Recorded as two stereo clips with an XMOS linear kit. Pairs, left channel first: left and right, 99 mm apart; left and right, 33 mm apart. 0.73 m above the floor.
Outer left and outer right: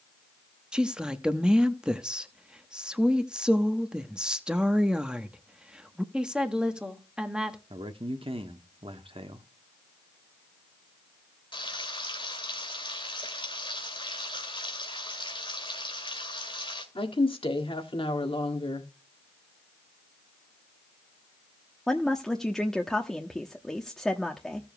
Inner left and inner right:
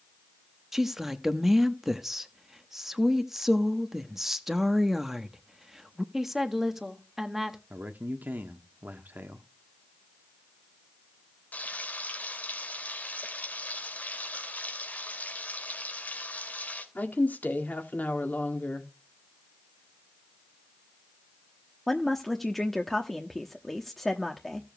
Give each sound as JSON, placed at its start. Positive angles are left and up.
{"t": 0.7, "sound": "a woman speaking", "side_deg": -10, "distance_m": 1.0}
{"t": 6.1, "sound": "a woman speaking", "side_deg": -10, "distance_m": 1.4}
{"t": 7.7, "sound": "a man speaking", "side_deg": -70, "distance_m": 1.2}
{"t": 11.5, "sound": "frying", "side_deg": 55, "distance_m": 2.5}
{"t": 16.9, "sound": "a woman speaking", "side_deg": 65, "distance_m": 1.8}
{"t": 21.9, "sound": "a woman speaking", "side_deg": 5, "distance_m": 0.9}